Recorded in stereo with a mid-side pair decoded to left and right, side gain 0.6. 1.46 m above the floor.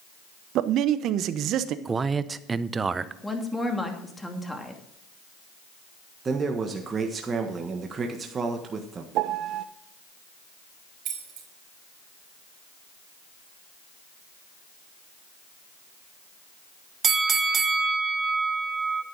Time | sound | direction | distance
0.6 | a man speaking | 60° right | 0.9 m
1.9 | a man speaking | 25° right | 0.7 m
3.2 | a woman speaking | 10° left | 2.5 m
6.2 | a man speaking | 30° right | 1.5 m
9.2 | a piano | 65° right | 0.6 m
11.1 | keys jangling | 65° right | 3 m
17.0 | a bell | 35° right | 1.2 m